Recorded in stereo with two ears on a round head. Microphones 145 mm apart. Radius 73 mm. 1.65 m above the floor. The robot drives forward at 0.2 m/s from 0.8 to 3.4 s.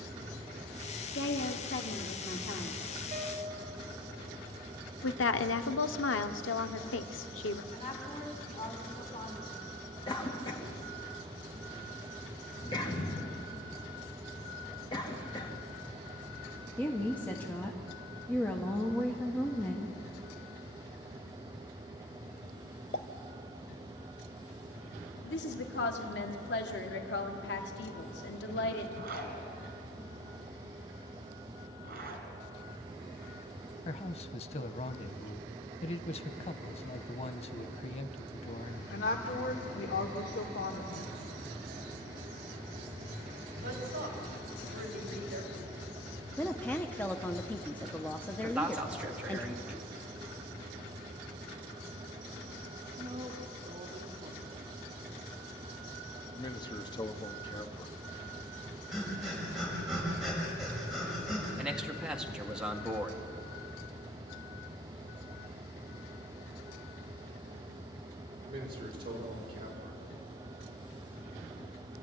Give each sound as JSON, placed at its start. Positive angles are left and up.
{"t": 1.1, "sound": "a woman speaking", "side_deg": 80, "distance_m": 2.5}
{"t": 3.1, "sound": "a piano", "side_deg": -45, "distance_m": 2.5}
{"t": 5.0, "sound": "a woman speaking", "side_deg": 85, "distance_m": 0.9}
{"t": 7.7, "sound": "a woman speaking", "side_deg": 40, "distance_m": 5.5}
{"t": 10.1, "sound": "a cough", "side_deg": 30, "distance_m": 2.5}
{"t": 16.8, "sound": "a woman speaking", "side_deg": 10, "distance_m": 1.3}
{"t": 22.9, "sound": "a pop", "side_deg": 60, "distance_m": 1.0}
{"t": 25.2, "sound": "a woman speaking", "side_deg": 75, "distance_m": 1.5}
{"t": 29.0, "sound": "a zipper", "side_deg": -60, "distance_m": 3.0}
{"t": 33.9, "sound": "a man speaking", "side_deg": 35, "distance_m": 0.9}
{"t": 38.9, "sound": "a woman speaking", "side_deg": 75, "distance_m": 1.8}
{"t": 43.6, "sound": "a woman speaking", "side_deg": -60, "distance_m": 4.0}
{"t": 46.4, "sound": "a woman speaking", "side_deg": 10, "distance_m": 0.8}
{"t": 48.4, "sound": "a man speaking", "side_deg": -10, "distance_m": 2.5}
{"t": 53.0, "sound": "a woman speaking", "side_deg": -35, "distance_m": 1.2}
{"t": 56.3, "sound": "a man speaking", "side_deg": 25, "distance_m": 1.1}
{"t": 58.9, "sound": "breathing", "side_deg": 0, "distance_m": 7.5}
{"t": 61.6, "sound": "a man speaking", "side_deg": -5, "distance_m": 1.7}
{"t": 68.4, "sound": "a man speaking", "side_deg": -30, "distance_m": 4.5}